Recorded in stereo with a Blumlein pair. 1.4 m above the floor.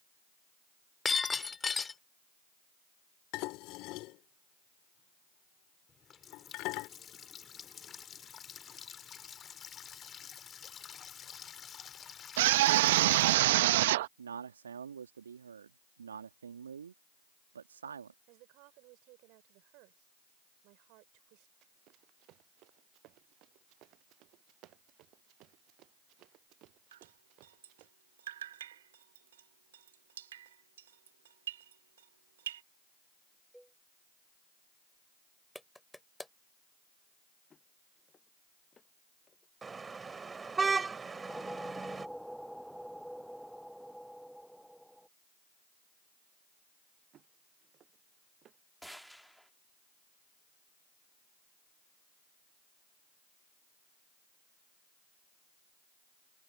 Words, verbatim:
Not a sound was to be heard, not a thing moved, but silence. As the coffin was taken out to the hearse, my heart twisted.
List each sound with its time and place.
1.1 s breaking glass: 15° left
3.3 s dishes clattering: 40° left
5.9 s a running tap: 25° left
12.4 s a scream: 55° right
14.2 s a man speaking: 70° right
18.3 s a woman speaking: 40° right
21.6 s running footsteps: 40° right
26.9 s dripping: 60° right
33.5 s a cowbell: straight ahead
35.5 s a clap: 5° left
37.5 s footsteps: 20° left
39.6 s a car horn: 15° right
41.1 s a whoosh: straight ahead
47.1 s footsteps: 30° right
48.8 s a gunshot: straight ahead